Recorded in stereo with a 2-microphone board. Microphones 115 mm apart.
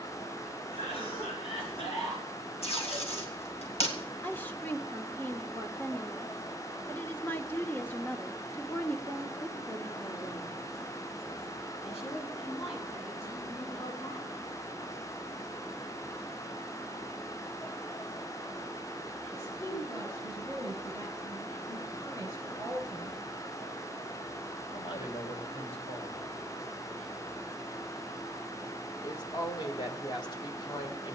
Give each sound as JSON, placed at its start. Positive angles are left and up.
{"t": 0.7, "sound": "a cough", "side_deg": 55, "distance_m": 3.5}
{"t": 2.6, "sound": "tape being pulled", "side_deg": 65, "distance_m": 3.0}
{"t": 4.2, "sound": "a woman speaking", "side_deg": 15, "distance_m": 0.7}
{"t": 9.1, "sound": "a woman speaking", "side_deg": 75, "distance_m": 8.5}
{"t": 12.4, "sound": "a woman speaking", "side_deg": 65, "distance_m": 4.5}
{"t": 19.3, "sound": "a woman speaking", "side_deg": 40, "distance_m": 7.5}
{"t": 24.7, "sound": "a man speaking", "side_deg": 60, "distance_m": 2.0}
{"t": 29.0, "sound": "a woman speaking", "side_deg": 40, "distance_m": 1.5}